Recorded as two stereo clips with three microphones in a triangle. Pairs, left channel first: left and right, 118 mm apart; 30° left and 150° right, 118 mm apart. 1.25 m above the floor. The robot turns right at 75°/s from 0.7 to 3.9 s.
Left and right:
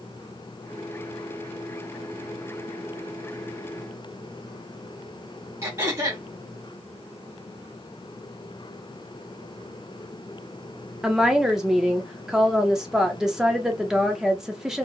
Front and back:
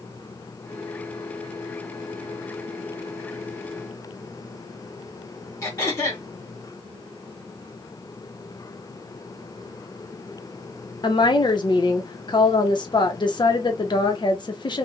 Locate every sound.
5.6 s throat clearing: 30° right, 1.4 m
11.0 s a woman speaking: 5° right, 0.7 m